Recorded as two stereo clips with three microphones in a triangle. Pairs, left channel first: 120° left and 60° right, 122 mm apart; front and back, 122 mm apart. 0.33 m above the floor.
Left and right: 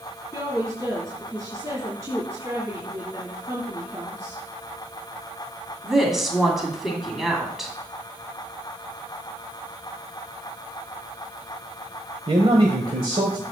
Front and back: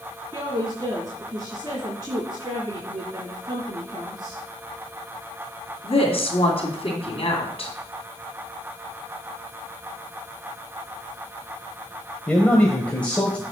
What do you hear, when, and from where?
0.3 s a woman speaking: 120° right, 4.5 m
5.8 s a woman speaking: 25° left, 2.5 m
12.3 s a man speaking: 75° right, 1.2 m